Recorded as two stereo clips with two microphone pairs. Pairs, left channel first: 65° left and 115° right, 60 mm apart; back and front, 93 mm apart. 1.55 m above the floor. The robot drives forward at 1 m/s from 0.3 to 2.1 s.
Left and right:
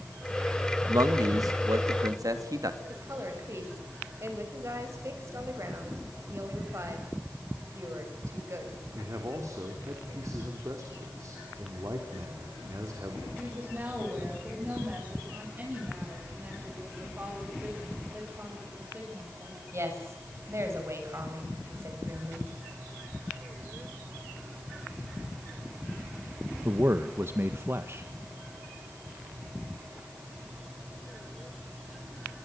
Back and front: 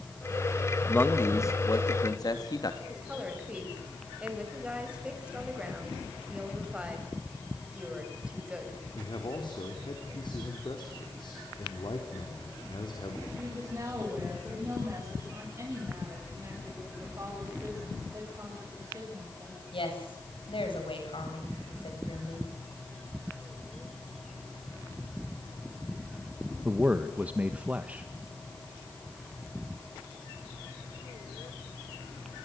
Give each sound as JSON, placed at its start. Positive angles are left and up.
{"t": 0.8, "sound": "a man speaking", "azimuth_deg": -105, "distance_m": 2.0}
{"t": 2.9, "sound": "a woman speaking", "azimuth_deg": -75, "distance_m": 7.0}
{"t": 8.9, "sound": "a man speaking", "azimuth_deg": -145, "distance_m": 3.5}
{"t": 13.4, "sound": "a woman speaking", "azimuth_deg": -60, "distance_m": 7.5}
{"t": 19.7, "sound": "a woman speaking", "azimuth_deg": -155, "distance_m": 7.5}
{"t": 26.6, "sound": "a man speaking", "azimuth_deg": -70, "distance_m": 1.3}